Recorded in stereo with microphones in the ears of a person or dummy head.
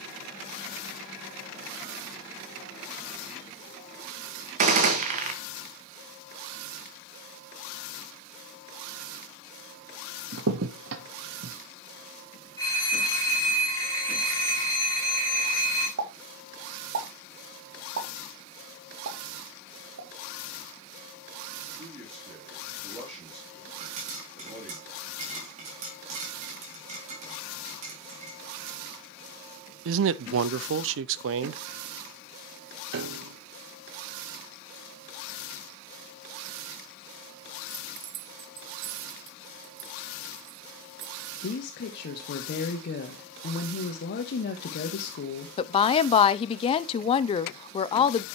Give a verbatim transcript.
Isn't it wonderful? She exclaimed. These pictures were very good, and when he was large enough to go to school... But by and by he began to wonder where all the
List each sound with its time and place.
4.6 s a gunshot: 45° right (ahead or behind), 1.7 m
10.3 s a crack: 75° right (ahead or behind), 1.1 m
12.6 s a phone ringing: 20° left (ahead or behind), 3.5 m
16.0 s a pop: 75° right (ahead or behind), 1.9 m
21.8 s a man speaking: 30° right (ahead or behind), 4 m
23.8 s a pop: 40° right (ahead or behind), 3 m
29.9 s a man speaking: 75° right (ahead or behind), 0.6 m
32.9 s a piano: 65° right (ahead or behind), 0.5 m
37.7 s keys jangling: 30° right (ahead or behind), 1.3 m
41.4 s a woman speaking: 55° left (ahead or behind), 1.4 m
45.6 s a woman speaking: 30° left (ahead or behind), 0.6 m